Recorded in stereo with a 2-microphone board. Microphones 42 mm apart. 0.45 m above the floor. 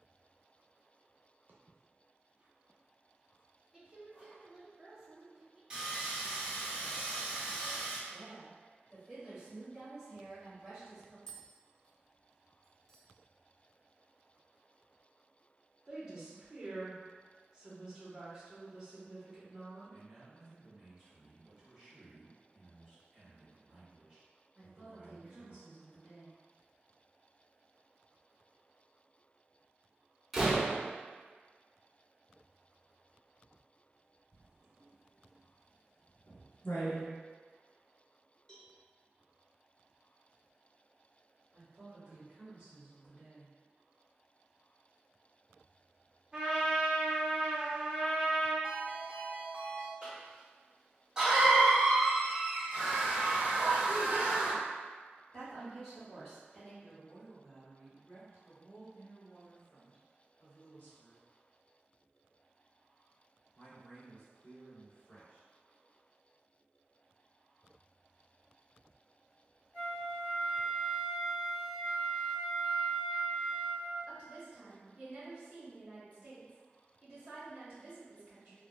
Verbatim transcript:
The fiddler smoothed out his hair and brushed his coat. They disappear, said Mister Baxter with a significant nod. And now nothing remains for me but to assure you, in the most eminent language, I thought of the occurrences of the day. Right. I thought of the occurrences of the day. That's unhitched the horse and anchored the oil battery wrecked the whole inner waterfront of Louisburg. My brain was clear and fresh. He had never seen the United States. He decided not to visit this country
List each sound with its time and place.
1.5 s footsteps: 60° right (ahead or behind), 0.8 m; by 4.5 s 40° left (ahead or behind), 1.1 m
3.7 s a woman speaking: 15° right (ahead or behind), 1.0 m
5.7 s sawing: 20° right (ahead or behind), 1.3 m
8.1 s a woman speaking: 15° right (ahead or behind), 1.7 m
11.3 s tapping: 15° left (ahead or behind), 0.6 m
15.9 s a woman speaking: 20° right (ahead or behind), 1.1 m
19.9 s a man speaking: 20° right (ahead or behind), 1.8 m
24.6 s a woman speaking: 35° right (ahead or behind), 1.3 m
30.3 s a door slam: 5° right (ahead or behind), 0.8 m
34.3 s writing: 85° left, 1.2 m
38.5 s a cowbell: 20° left (ahead or behind), 0.6 m
41.5 s a woman speaking: 25° right (ahead or behind), 1.4 m
46.3 s a trumpet: 15° right (ahead or behind), 0.7 m
48.6 s a ringtone: 35° right (ahead or behind), 0.8 m
50.0 s a cough: 25° right (ahead or behind), 0.9 m
52.7 s a scream: 35° right (ahead or behind), 1.0 m
55.3 s a woman speaking: centre (ahead or behind), 1.4 m
56.8 s a woman speaking: 35° left (ahead or behind), 1.2 m
63.5 s a man speaking: 40° left (ahead or behind), 1.7 m
69.7 s a flute: 45° right (ahead or behind), 1.6 m
74.1 s a woman speaking: 30° right (ahead or behind), 1.8 m